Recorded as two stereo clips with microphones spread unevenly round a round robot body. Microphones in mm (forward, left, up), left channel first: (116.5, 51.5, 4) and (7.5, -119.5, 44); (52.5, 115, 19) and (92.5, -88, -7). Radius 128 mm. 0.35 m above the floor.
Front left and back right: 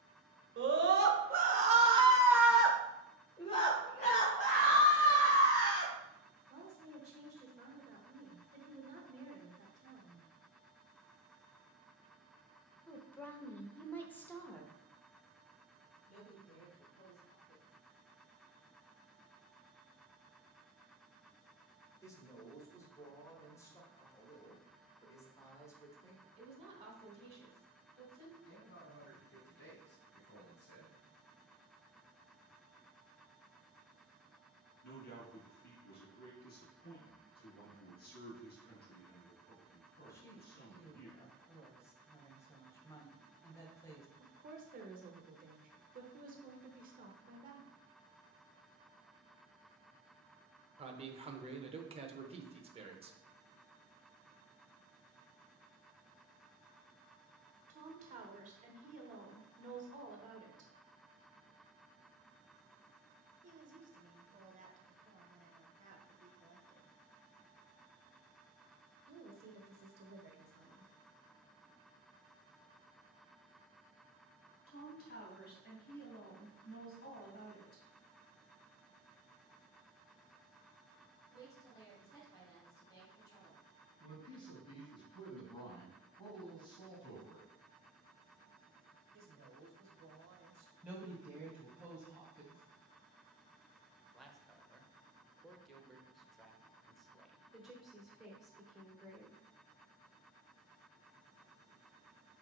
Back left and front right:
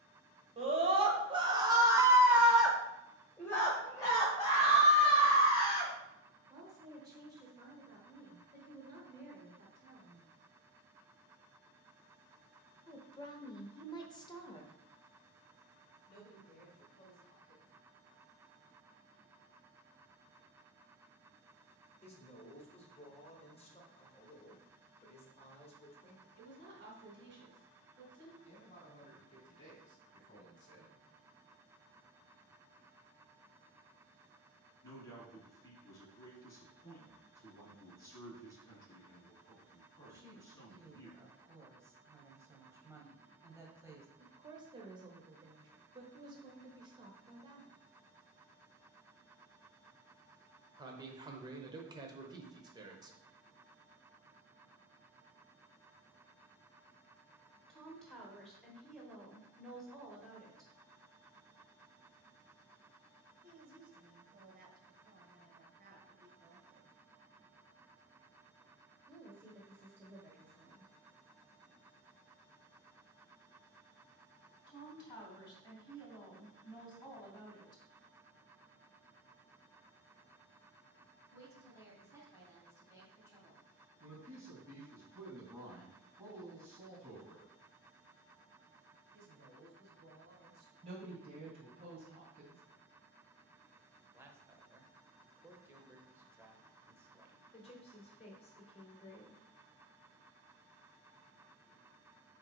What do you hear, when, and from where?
0.6 s a scream: 125° right, 1.4 m; by 5.9 s 30° left, 2.5 m
6.5 s a woman speaking: 100° right, 1.3 m
12.9 s a woman speaking: 55° left, 0.8 m
16.1 s a woman speaking: 70° left, 1.3 m
22.0 s a man speaking: 70° left, 1.3 m
26.4 s a woman speaking: 60° right, 3 m
28.4 s a man speaking: 50° left, 2.5 m
34.8 s a man speaking: 25° left, 3 m
40.1 s a woman speaking: 10° right, 1.7 m
44.2 s a woman speaking: 110° right, 0.9 m
50.8 s a man speaking: 75° right, 0.9 m
57.7 s a woman speaking: 160° right, 1.2 m
63.4 s a woman speaking: 70° right, 1.2 m
69.1 s a woman speaking: 145° right, 1.0 m
74.7 s a woman speaking: 30° left, 3 m
81.3 s a woman speaking: 5° right, 3 m
84.0 s a man speaking: 5° right, 3.5 m
89.1 s a man speaking: 110° right, 1.5 m
90.8 s a woman speaking: 30° right, 1.9 m
94.0 s a man speaking: 15° right, 1.0 m
97.5 s a woman speaking: 120° left, 1.3 m